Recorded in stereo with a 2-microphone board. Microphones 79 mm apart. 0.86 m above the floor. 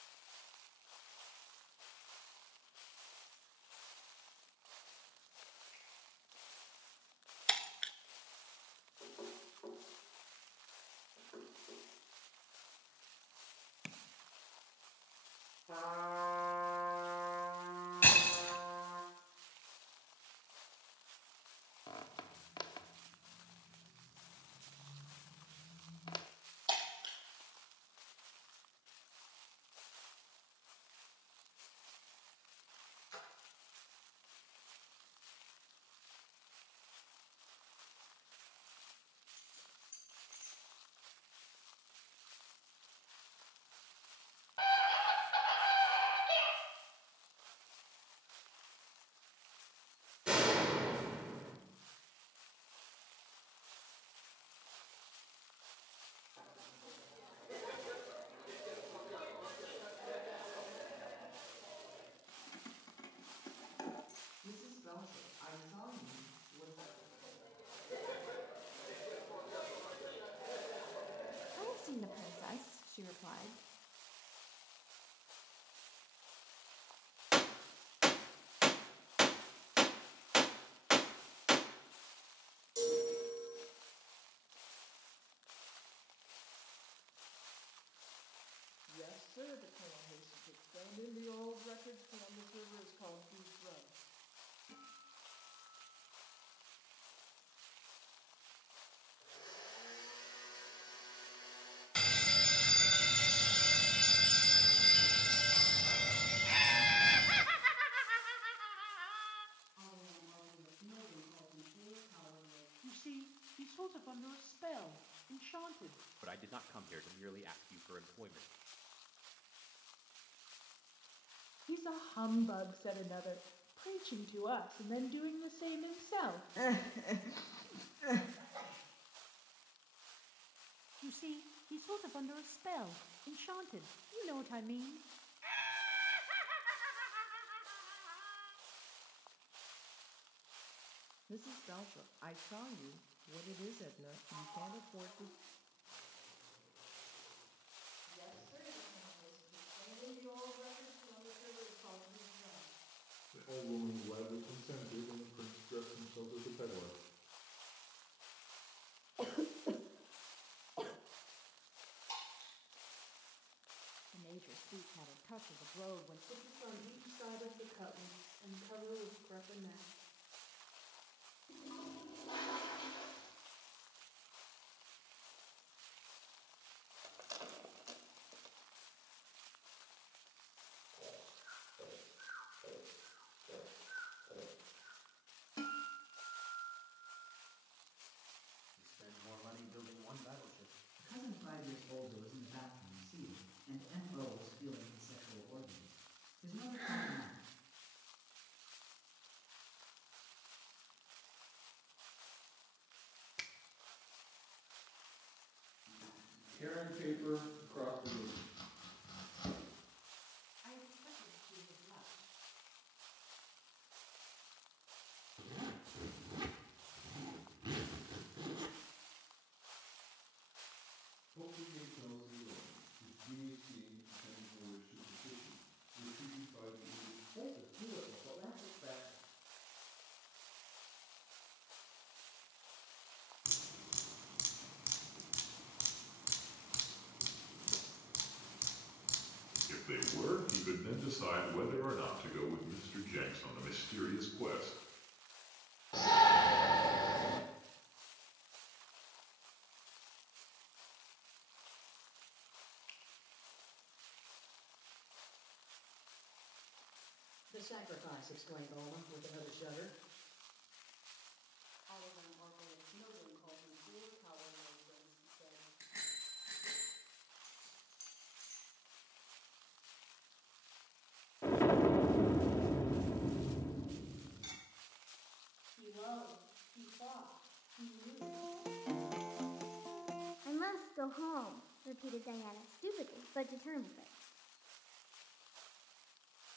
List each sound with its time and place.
5.7 s a finger snap: 20° right (ahead or behind), 8 m
7.5 s breaking glass: 10° left (ahead or behind), 0.8 m
9.0 s knocking: 30° left (ahead or behind), 3 m
13.8 s tapping: 5° right (ahead or behind), 0.6 m
15.7 s a trumpet: 20° left (ahead or behind), 8 m
18.0 s breaking glass: 25° left (ahead or behind), 1.2 m
21.9 s a squeak: 65° left (ahead or behind), 0.5 m
26.7 s breaking glass: 70° right (ahead or behind), 3 m
33.1 s a splash: 50° left (ahead or behind), 4.5 m
39.4 s keys jangling: 30° right (ahead or behind), 6 m
44.6 s a scream: 75° left (ahead or behind), 3 m
50.3 s a door slam: 10° right (ahead or behind), 2.5 m
56.4 s laughter: centre (ahead or behind), 3 m
62.3 s keys jangling: 55° left (ahead or behind), 1.0 m
64.4 s a woman speaking: 35° left (ahead or behind), 7 m
66.8 s laughter: 45° left (ahead or behind), 3 m
71.6 s a woman speaking: 35° left (ahead or behind), 1.2 m
77.3 s a gunshot: 5° right (ahead or behind), 0.7 m
82.8 s a chime: 55° right (ahead or behind), 3 m
88.9 s a woman speaking: 55° left (ahead or behind), 1.6 m
94.7 s a guitar: 30° right (ahead or behind), 4 m
99.2 s a blender: 70° left (ahead or behind), 3 m
102.0 s a bell: 10° left (ahead or behind), 0.8 m
106.5 s laughter: 5° right (ahead or behind), 1.3 m
109.8 s a woman speaking: 25° right (ahead or behind), 7.5 m
112.8 s a woman speaking: 15° left (ahead or behind), 1.6 m
116.2 s a man speaking: 20° right (ahead or behind), 1.0 m
121.7 s a woman speaking: 70° left (ahead or behind), 0.9 m
126.6 s crying: 45° left (ahead or behind), 1.0 m
128.4 s a sneeze: 55° right (ahead or behind), 3.5 m
131.0 s a woman speaking: 25° right (ahead or behind), 0.7 m
135.4 s laughter: 30° right (ahead or behind), 1.4 m
141.3 s a woman speaking: 10° right (ahead or behind), 0.7 m
144.3 s a sliding door: 15° right (ahead or behind), 4.5 m
148.1 s a woman speaking: 20° right (ahead or behind), 8 m
153.3 s a man speaking: 75° left (ahead or behind), 2.5 m
159.2 s a cough: 5° right (ahead or behind), 0.9 m
162.1 s breaking glass: 35° left (ahead or behind), 5 m
164.1 s a woman speaking: 20° left (ahead or behind), 1.0 m
166.3 s a woman speaking: 75° right (ahead or behind), 3 m
171.5 s a toilet flushing: 85° left, 1.4 m
177.0 s a rattle: 45° right (ahead or behind), 1.0 m
180.9 s snoring: 25° right (ahead or behind), 7 m
185.6 s a guitar: 60° left (ahead or behind), 1.2 m
188.8 s a man speaking: 30° right (ahead or behind), 4 m
191.0 s a man speaking: 5° left (ahead or behind), 8 m
196.7 s breathing: centre (ahead or behind), 7 m
203.4 s a finger snap: 5° right (ahead or behind), 1.1 m
205.9 s tearing paper: 10° right (ahead or behind), 8.5 m
208.1 s chopping: 70° left (ahead or behind), 2.5 m
210.6 s a woman speaking: 15° left (ahead or behind), 7.5 m
215.4 s a zipper: 70° right (ahead or behind), 1.3 m
221.3 s a man speaking: 15° left (ahead or behind), 8.5 m
227.2 s a man speaking: 5° left (ahead or behind), 9.5 m
233.4 s dripping: 30° right (ahead or behind), 1.5 m
239.7 s a man speaking: centre (ahead or behind), 7 m
245.9 s a shout: 65° left (ahead or behind), 2.0 m
252.9 s a finger snap: 35° left (ahead or behind), 1.4 m
257.5 s a man speaking: 65° left (ahead or behind), 2.5 m
261.9 s a woman speaking: 80° left, 4 m
265.8 s a bicycle bell: 35° right (ahead or behind), 4.5 m
267.4 s keys jangling: 35° left (ahead or behind), 6.5 m
271.4 s an explosion: 35° left (ahead or behind), 0.8 m
274.4 s cutlery clinking: 60° right (ahead or behind), 3 m
275.8 s a woman speaking: 60° left (ahead or behind), 4.5 m
278.2 s a guitar: 5° right (ahead or behind), 0.5 m
280.4 s a woman speaking: 35° left (ahead or behind), 1.0 m